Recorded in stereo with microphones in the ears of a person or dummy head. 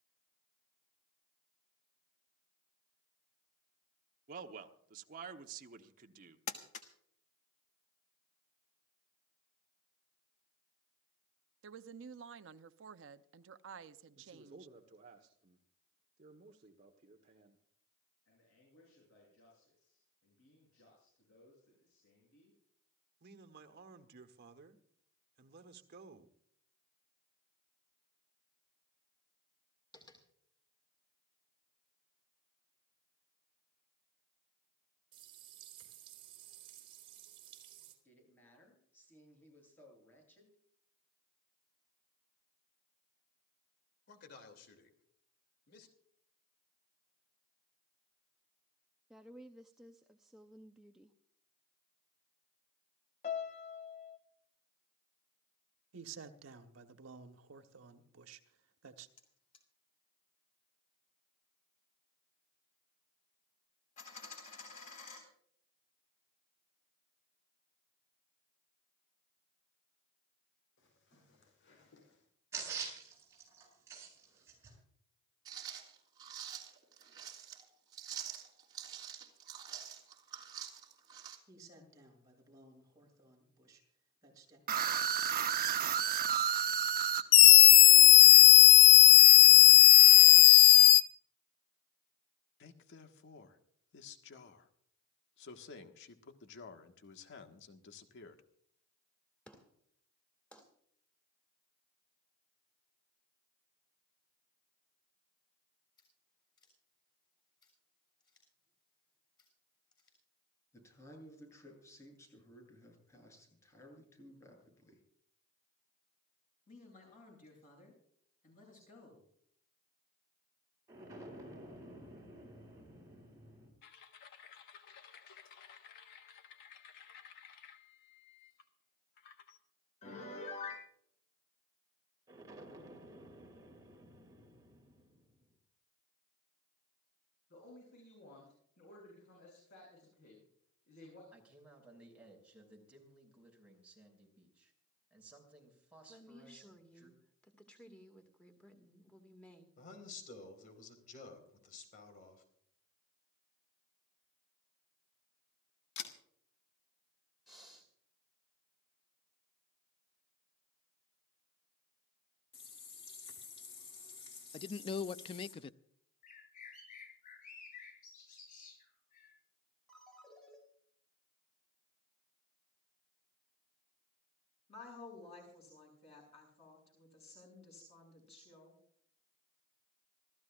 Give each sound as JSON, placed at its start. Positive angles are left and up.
{"t": 4.3, "sound": "a man speaking", "side_deg": -55, "distance_m": 1.2}
{"t": 6.5, "sound": "crumpling", "side_deg": 50, "distance_m": 1.4}
{"t": 11.6, "sound": "a woman speaking", "side_deg": -80, "distance_m": 0.8}
{"t": 14.2, "sound": "a man speaking", "side_deg": -45, "distance_m": 1.4}
{"t": 18.2, "sound": "a man speaking", "side_deg": 85, "distance_m": 8.5}
{"t": 23.2, "sound": "a man speaking", "side_deg": -50, "distance_m": 1.2}
{"t": 29.9, "sound": "tapping", "side_deg": 30, "distance_m": 2.5}
{"t": 35.1, "sound": "a running tap", "side_deg": -35, "distance_m": 4.5}
{"t": 38.0, "sound": "a woman speaking", "side_deg": 10, "distance_m": 9.5}
{"t": 44.1, "sound": "a man speaking", "side_deg": 55, "distance_m": 3.0}
{"t": 49.1, "sound": "a woman speaking", "side_deg": -5, "distance_m": 0.8}
{"t": 53.2, "sound": "a piano", "side_deg": 35, "distance_m": 1.7}
{"t": 55.9, "sound": "a man speaking", "side_deg": -80, "distance_m": 1.4}
{"t": 59.2, "sound": "a buzzer", "side_deg": 30, "distance_m": 3.5}
{"t": 64.0, "sound": "a dropped coin", "side_deg": 50, "distance_m": 4.0}
{"t": 70.8, "sound": "footsteps", "side_deg": 75, "distance_m": 6.5}
{"t": 72.5, "sound": "a splash", "side_deg": -20, "distance_m": 10.0}
{"t": 75.5, "sound": "chewing", "side_deg": -30, "distance_m": 3.5}
{"t": 81.5, "sound": "a man speaking", "side_deg": -25, "distance_m": 7.0}
{"t": 84.7, "sound": "a scream", "side_deg": -45, "distance_m": 0.9}
{"t": 87.3, "sound": "a scream", "side_deg": 70, "distance_m": 1.2}
{"t": 92.6, "sound": "a man speaking", "side_deg": 65, "distance_m": 1.6}
{"t": 99.5, "sound": "an explosion", "side_deg": 10, "distance_m": 2.5}
{"t": 106.0, "sound": "scissors", "side_deg": 30, "distance_m": 7.0}
{"t": 110.7, "sound": "a man speaking", "side_deg": 15, "distance_m": 9.0}
{"t": 116.7, "sound": "a man speaking", "side_deg": 50, "distance_m": 9.5}
{"t": 120.9, "sound": "an explosion", "side_deg": -25, "distance_m": 8.0}
{"t": 123.8, "sound": "typing on a keyboard", "side_deg": 60, "distance_m": 1.3}
{"t": 130.0, "sound": "a piano", "side_deg": 35, "distance_m": 6.5}
{"t": 132.3, "sound": "an explosion", "side_deg": -25, "distance_m": 3.0}
{"t": 137.5, "sound": "a man speaking", "side_deg": 65, "distance_m": 8.5}
{"t": 141.3, "sound": "a man speaking", "side_deg": -10, "distance_m": 6.5}
{"t": 146.1, "sound": "a woman speaking", "side_deg": 10, "distance_m": 2.0}
{"t": 149.8, "sound": "a man speaking", "side_deg": 40, "distance_m": 4.5}
{"t": 156.0, "sound": "a camera shutter", "side_deg": 60, "distance_m": 1.8}
{"t": 157.5, "sound": "breathing", "side_deg": 5, "distance_m": 2.0}
{"t": 162.5, "sound": "a running tap", "side_deg": 40, "distance_m": 2.5}
{"t": 164.5, "sound": "a man speaking", "side_deg": 30, "distance_m": 0.6}
{"t": 166.2, "sound": "a bird", "side_deg": 45, "distance_m": 9.5}
{"t": 169.9, "sound": "a ringtone", "side_deg": 0, "distance_m": 5.0}
{"t": 174.7, "sound": "a woman speaking", "side_deg": 40, "distance_m": 7.0}